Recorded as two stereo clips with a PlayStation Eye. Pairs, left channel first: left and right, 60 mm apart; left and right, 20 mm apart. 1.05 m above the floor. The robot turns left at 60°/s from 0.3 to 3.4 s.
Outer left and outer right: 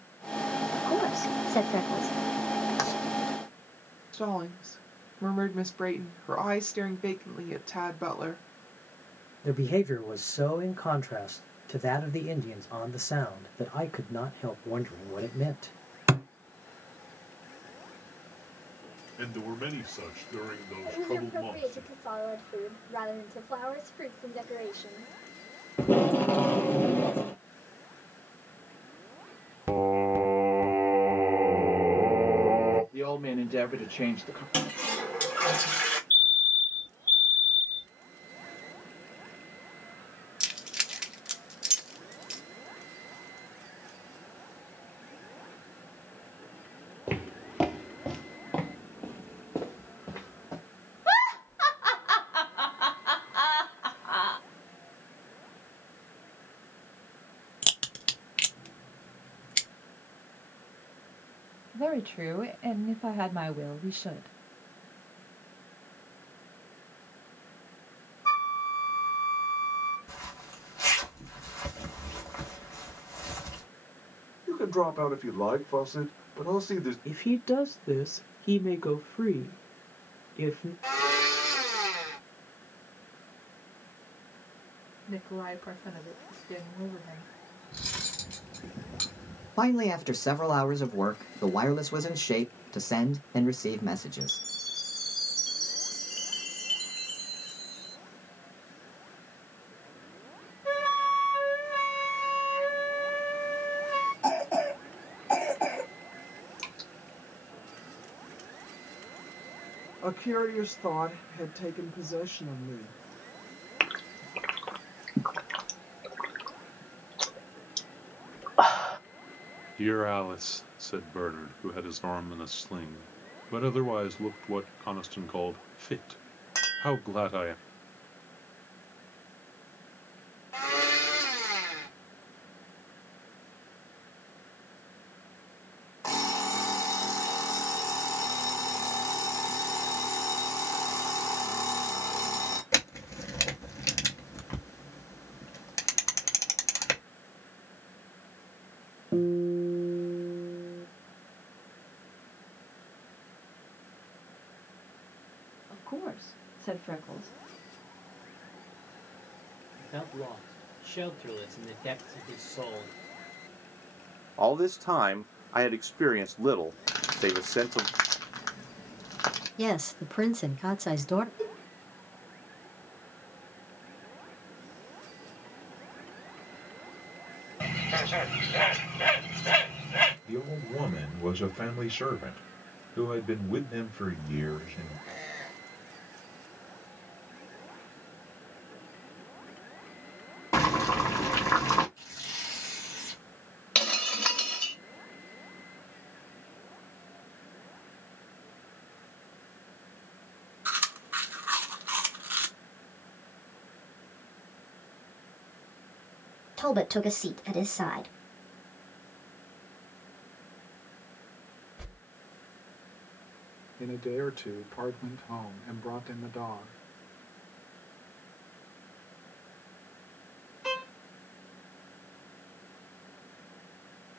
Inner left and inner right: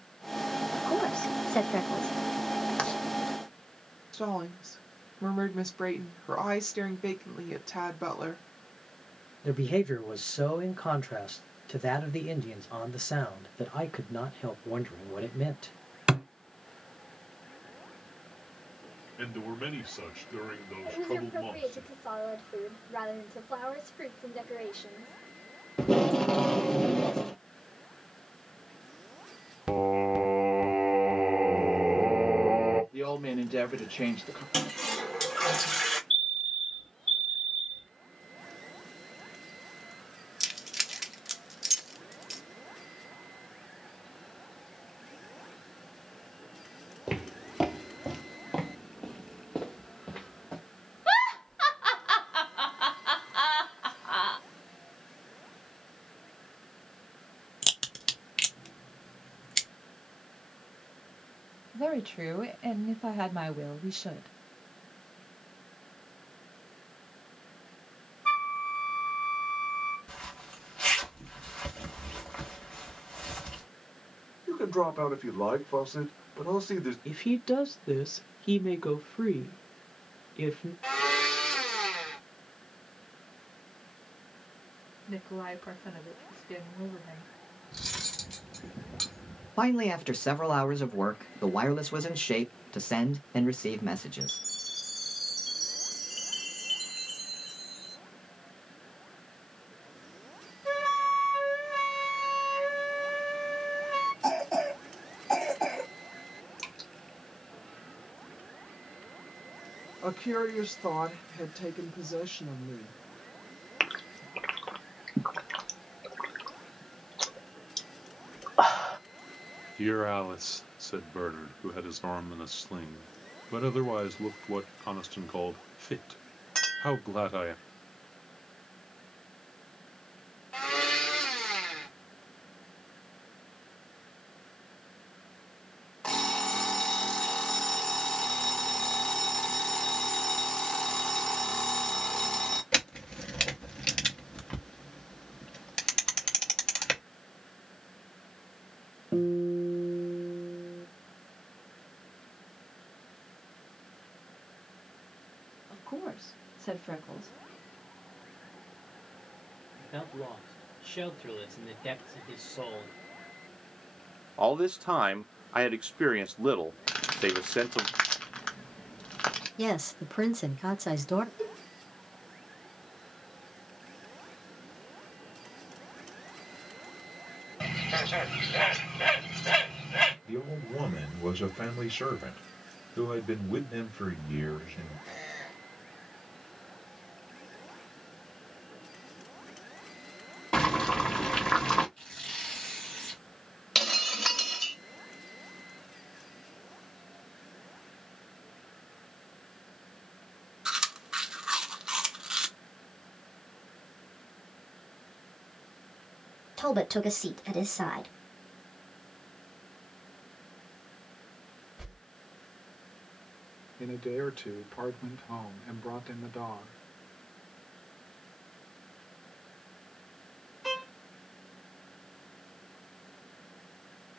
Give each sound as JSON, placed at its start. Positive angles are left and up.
{"t": 0.7, "sound": "a woman speaking", "side_deg": 35, "distance_m": 0.9}
{"t": 2.8, "sound": "writing", "side_deg": 65, "distance_m": 0.9}
{"t": 4.1, "sound": "a woman speaking", "side_deg": 15, "distance_m": 1.0}
{"t": 9.4, "sound": "a man speaking", "side_deg": 50, "distance_m": 0.8}
{"t": 16.1, "sound": "a thud", "side_deg": -50, "distance_m": 1.1}
{"t": 19.2, "sound": "a man speaking", "side_deg": 55, "distance_m": 1.7}
{"t": 20.9, "sound": "a woman speaking", "side_deg": 60, "distance_m": 1.6}
{"t": 25.8, "sound": "tape being pulled", "side_deg": 35, "distance_m": 0.6}
{"t": 29.7, "sound": "singing", "side_deg": -40, "distance_m": 0.6}
{"t": 32.9, "sound": "a woman speaking", "side_deg": 40, "distance_m": 1.5}
{"t": 34.5, "sound": "a toilet flushing", "side_deg": 20, "distance_m": 1.4}
{"t": 36.1, "sound": "a fire alarm", "side_deg": 50, "distance_m": 1.9}
{"t": 40.4, "sound": "keys jangling", "side_deg": -10, "distance_m": 0.6}
{"t": 47.1, "sound": "footsteps", "side_deg": -30, "distance_m": 1.1}
{"t": 51.1, "sound": "a giggle", "side_deg": 55, "distance_m": 0.6}
{"t": 57.6, "sound": "a crack", "side_deg": 20, "distance_m": 0.6}
{"t": 61.7, "sound": "a woman speaking", "side_deg": -30, "distance_m": 0.8}
{"t": 68.2, "sound": "a flute", "side_deg": 70, "distance_m": 0.6}
{"t": 70.1, "sound": "a zipper", "side_deg": 60, "distance_m": 1.5}
{"t": 74.5, "sound": "a man speaking", "side_deg": 70, "distance_m": 1.6}
{"t": 77.0, "sound": "a woman speaking", "side_deg": 45, "distance_m": 0.8}
{"t": 80.8, "sound": "a blender", "side_deg": 60, "distance_m": 1.3}
{"t": 85.1, "sound": "a woman speaking", "side_deg": 70, "distance_m": 1.8}
{"t": 87.7, "sound": "cutlery clinking", "side_deg": 25, "distance_m": 1.2}
{"t": 89.6, "sound": "a man speaking", "side_deg": 80, "distance_m": 0.8}
{"t": 94.2, "sound": "a chime", "side_deg": 10, "distance_m": 0.7}
{"t": 100.7, "sound": "a flute", "side_deg": 30, "distance_m": 1.0}
{"t": 104.2, "sound": "a cough", "side_deg": 25, "distance_m": 1.2}
{"t": 106.6, "sound": "dripping", "side_deg": 10, "distance_m": 1.1}
{"t": 110.0, "sound": "a woman speaking", "side_deg": 40, "distance_m": 1.1}
{"t": 113.8, "sound": "a gasp", "side_deg": 10, "distance_m": 0.5}
{"t": 119.8, "sound": "a man speaking", "side_deg": 10, "distance_m": 0.6}
{"t": 126.5, "sound": "a clink", "side_deg": 50, "distance_m": 1.5}
{"t": 130.5, "sound": "a blender", "side_deg": 50, "distance_m": 1.1}
{"t": 136.0, "sound": "an alarm clock", "side_deg": 60, "distance_m": 1.0}
{"t": 142.7, "sound": "a camera shutter", "side_deg": 55, "distance_m": 0.8}
{"t": 149.1, "sound": "a guitar", "side_deg": -80, "distance_m": 0.5}
{"t": 155.7, "sound": "a woman speaking", "side_deg": 30, "distance_m": 0.8}
{"t": 159.8, "sound": "a man speaking", "side_deg": 50, "distance_m": 1.2}
{"t": 164.4, "sound": "a man speaking", "side_deg": -60, "distance_m": 0.6}
{"t": 166.9, "sound": "crumpling", "side_deg": 65, "distance_m": 0.7}
{"t": 169.6, "sound": "a woman speaking", "side_deg": 5, "distance_m": 0.7}
{"t": 171.4, "sound": "a cowbell", "side_deg": 60, "distance_m": 1.9}
{"t": 177.6, "sound": "a bird", "side_deg": 35, "distance_m": 1.3}
{"t": 180.2, "sound": "a man speaking", "side_deg": 10, "distance_m": 1.4}
{"t": 185.0, "sound": "a squeak", "side_deg": 10, "distance_m": 1.5}
{"t": 190.5, "sound": "boiling", "side_deg": 55, "distance_m": 1.1}
{"t": 192.0, "sound": "tearing paper", "side_deg": 60, "distance_m": 1.9}
{"t": 193.8, "sound": "breaking glass", "side_deg": 20, "distance_m": 1.0}
{"t": 200.7, "sound": "chewing", "side_deg": -35, "distance_m": 0.7}
{"t": 206.6, "sound": "a woman speaking", "side_deg": 15, "distance_m": 1.5}
{"t": 211.8, "sound": "a whoosh", "side_deg": -5, "distance_m": 0.9}
{"t": 213.8, "sound": "a man speaking", "side_deg": 65, "distance_m": 1.5}
{"t": 220.6, "sound": "a violin", "side_deg": -5, "distance_m": 0.5}